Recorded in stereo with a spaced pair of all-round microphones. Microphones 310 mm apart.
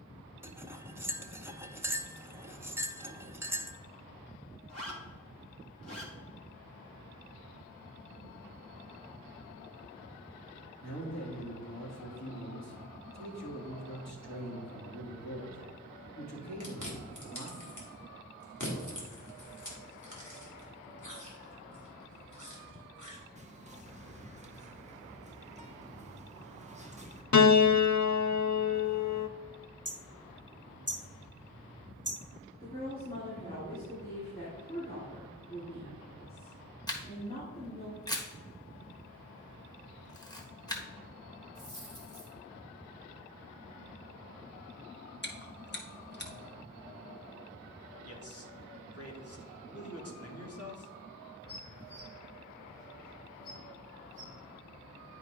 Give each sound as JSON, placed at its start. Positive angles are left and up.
{"t": 0.4, "sound": "cutlery clinking", "side_deg": -10, "distance_m": 0.7}
{"t": 4.7, "sound": "a zipper", "side_deg": 50, "distance_m": 1.9}
{"t": 10.8, "sound": "a man speaking", "side_deg": 55, "distance_m": 2.0}
{"t": 16.6, "sound": "chewing", "side_deg": 70, "distance_m": 2.0}
{"t": 23.4, "sound": "whispering", "side_deg": -20, "distance_m": 0.8}
{"t": 27.3, "sound": "a piano", "side_deg": 60, "distance_m": 0.5}
{"t": 29.9, "sound": "hammering", "side_deg": -35, "distance_m": 0.9}
{"t": 32.6, "sound": "a woman speaking", "side_deg": 30, "distance_m": 2.5}
{"t": 36.9, "sound": "a camera shutter", "side_deg": 10, "distance_m": 1.3}
{"t": 41.5, "sound": "a dropped coin", "side_deg": 70, "distance_m": 3.5}
{"t": 45.2, "sound": "chewing", "side_deg": 35, "distance_m": 1.1}
{"t": 48.0, "sound": "a man speaking", "side_deg": 50, "distance_m": 1.4}
{"t": 51.5, "sound": "dishes clattering", "side_deg": 85, "distance_m": 2.5}